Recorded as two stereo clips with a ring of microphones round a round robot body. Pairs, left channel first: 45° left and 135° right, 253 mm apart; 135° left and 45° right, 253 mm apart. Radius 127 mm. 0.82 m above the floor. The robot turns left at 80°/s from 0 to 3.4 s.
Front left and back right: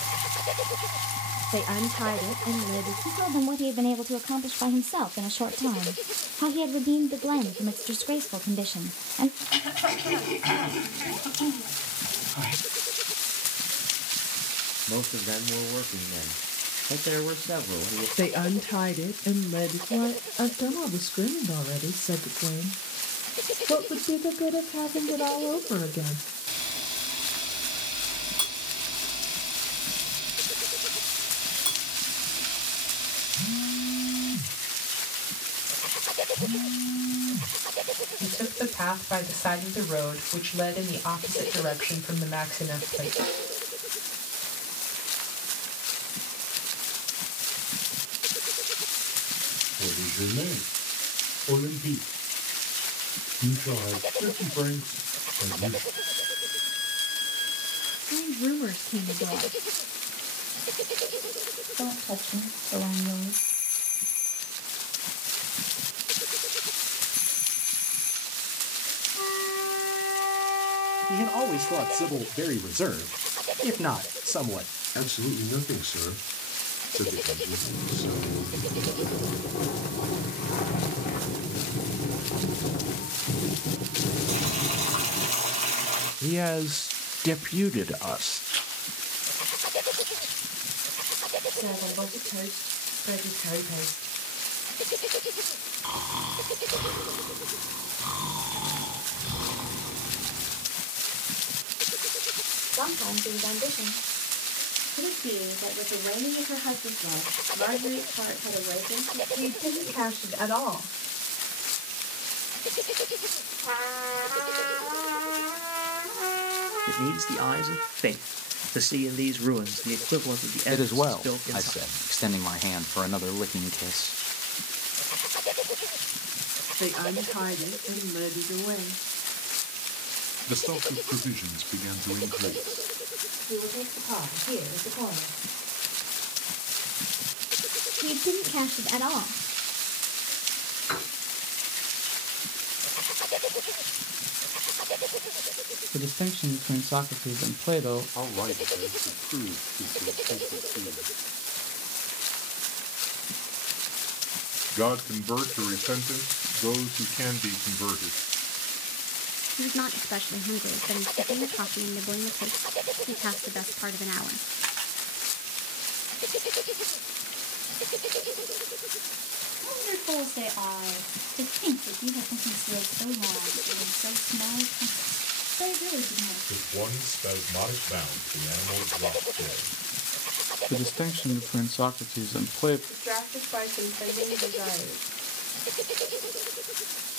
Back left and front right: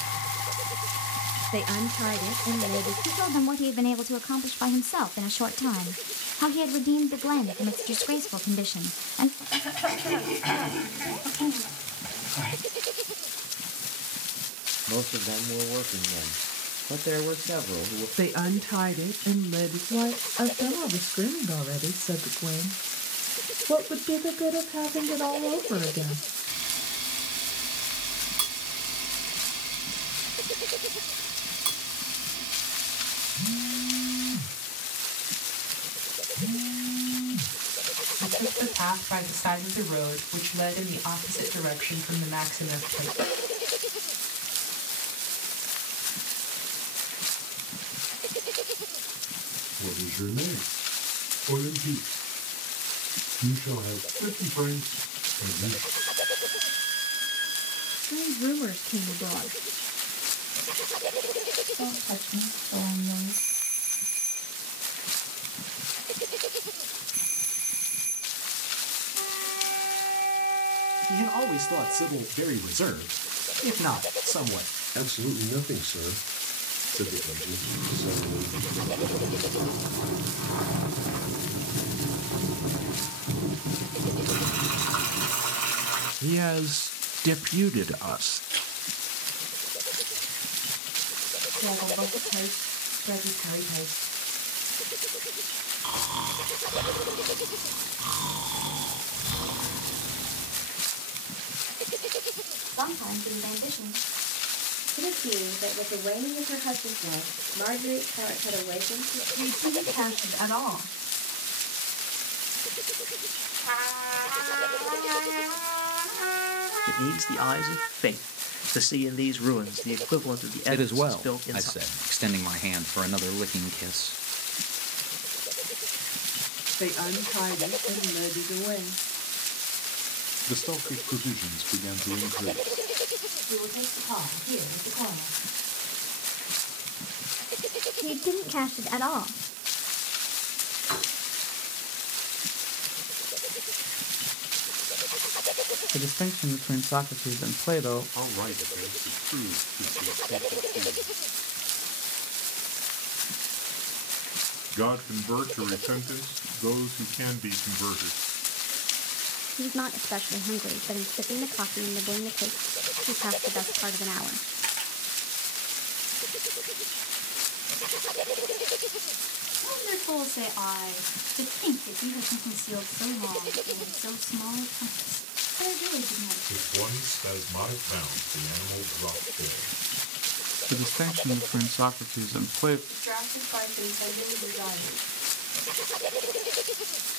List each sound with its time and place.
1.5 s a woman speaking: 10° right, 0.8 m; by 3.0 s 125° right, 0.8 m
3.0 s a woman speaking: 175° right, 0.8 m; by 9.3 s 155° left, 0.8 m
9.4 s throat clearing: 45° left, 2.5 m
14.9 s a man speaking: 95° right, 1.0 m
18.2 s a woman speaking: 10° right, 0.6 m
19.9 s a woman speaking: 20° left, 0.8 m
26.5 s a camera shutter: 60° right, 4 m
33.4 s a phone buzzing: 95° right, 4.5 m
38.2 s a woman speaking: 40° right, 4.5 m
43.2 s a snare drum: 175° left, 2.5 m
49.8 s a man speaking: 35° right, 3 m
55.9 s a violin: 25° right, 1.7 m
58.1 s a woman speaking: 80° left, 0.9 m
61.8 s a woman speaking: 40° right, 3 m
63.3 s a doorbell: straight ahead, 1.7 m
69.2 s a flute: 10° left, 2 m
71.1 s a man speaking: 50° right, 1.3 m
75.0 s a man speaking: 5° left, 1.7 m
77.6 s snoring: 15° right, 1.7 m
84.3 s boiling: 70° right, 2.5 m
86.2 s a man speaking: 45° right, 0.5 m
88.5 s a zipper: 100° right, 3 m
91.5 s a woman speaking: 80° right, 3.5 m
95.8 s snoring: 50° right, 3 m
102.7 s a woman speaking: 55° right, 4 m
105.0 s a woman speaking: 100° right, 2.5 m
109.3 s a woman speaking: 50° right, 4 m
113.6 s a trumpet: 60° right, 2 m
116.9 s a man speaking: 175° left, 0.8 m
120.7 s a man speaking: 20° right, 0.5 m
126.8 s a woman speaking: 175° right, 1.4 m
130.5 s a man speaking: 155° right, 0.9 m
133.5 s a woman speaking: 60° right, 2.5 m
138.0 s a woman speaking: 155° right, 0.8 m
140.9 s a piano: 40° right, 4.5 m
145.9 s a man speaking: 160° right, 0.6 m
148.2 s a man speaking: 25° right, 1.4 m
154.8 s a man speaking: 50° right, 1.6 m
159.6 s a woman speaking: 35° left, 0.8 m
164.6 s a camera shutter: 105° right, 1.2 m
169.6 s a woman speaking: 165° left, 1.7 m
176.5 s a man speaking: 75° right, 4 m
180.7 s a man speaking: 25° right, 0.8 m
182.9 s a woman speaking: 55° right, 3 m